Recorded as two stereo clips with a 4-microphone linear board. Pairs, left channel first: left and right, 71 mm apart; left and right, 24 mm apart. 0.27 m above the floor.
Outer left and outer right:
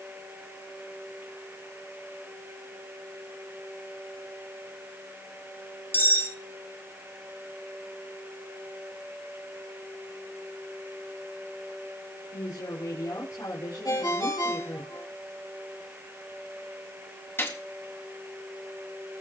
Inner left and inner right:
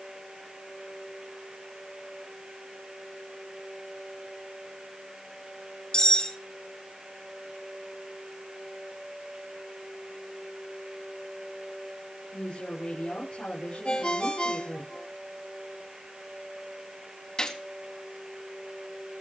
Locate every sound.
5.9 s cutlery clinking: 35° left (ahead or behind), 0.9 m
12.3 s a woman speaking: 65° left (ahead or behind), 4 m
13.8 s a ringtone: 65° left (ahead or behind), 3.5 m
17.4 s a gunshot: 35° left (ahead or behind), 2 m